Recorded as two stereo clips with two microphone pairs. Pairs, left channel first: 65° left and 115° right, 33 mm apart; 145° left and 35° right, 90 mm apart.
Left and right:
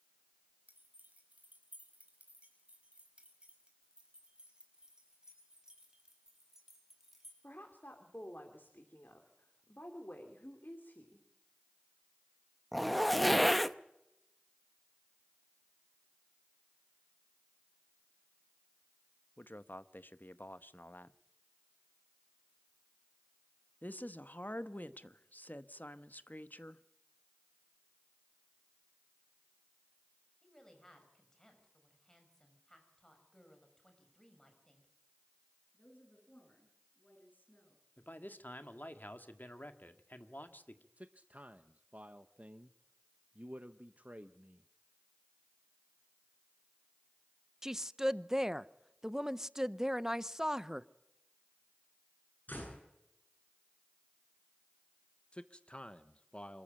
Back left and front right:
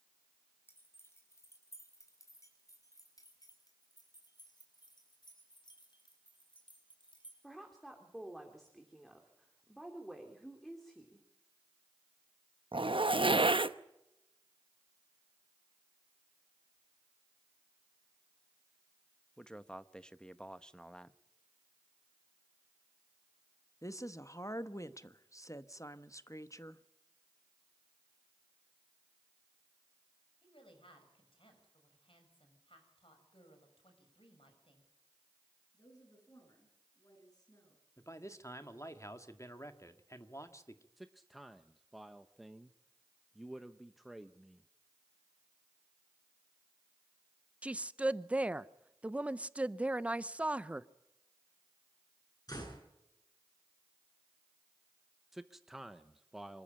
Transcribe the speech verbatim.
Perhaps that bull I was speaking of. By the way, who is he? Woodrow thought they should be abolished and all that. This is a hard winter, said Simon Screecher. He really had a contempt for what a handsome, half-taught girl of twenty-three might think. Those are the former, white as snow. But by this time, a lighthouse had been erected, and watched the... Six times, vile thing, you would have betrayed me. She stood there. The woman stood there, and I saw her. Six times, vile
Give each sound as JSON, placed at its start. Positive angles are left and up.
{"t": 0.7, "sound": "keys jangling", "azimuth_deg": -155, "distance_m": 5.0}
{"t": 7.4, "sound": "a woman speaking", "azimuth_deg": 55, "distance_m": 3.0}
{"t": 12.7, "sound": "a zipper", "azimuth_deg": -25, "distance_m": 0.8}
{"t": 19.4, "sound": "a man speaking", "azimuth_deg": 65, "distance_m": 0.8}
{"t": 23.8, "sound": "a woman speaking", "azimuth_deg": 90, "distance_m": 1.0}
{"t": 30.4, "sound": "a woman speaking", "azimuth_deg": 140, "distance_m": 6.5}
{"t": 35.7, "sound": "a woman speaking", "azimuth_deg": 95, "distance_m": 10.0}
{"t": 38.0, "sound": "a man speaking", "azimuth_deg": 90, "distance_m": 1.7}
{"t": 41.0, "sound": "a man speaking", "azimuth_deg": -130, "distance_m": 0.9}
{"t": 47.6, "sound": "a woman speaking", "azimuth_deg": -85, "distance_m": 0.6}
{"t": 52.5, "sound": "a door slam", "azimuth_deg": 95, "distance_m": 10.0}
{"t": 55.3, "sound": "a man speaking", "azimuth_deg": 50, "distance_m": 1.0}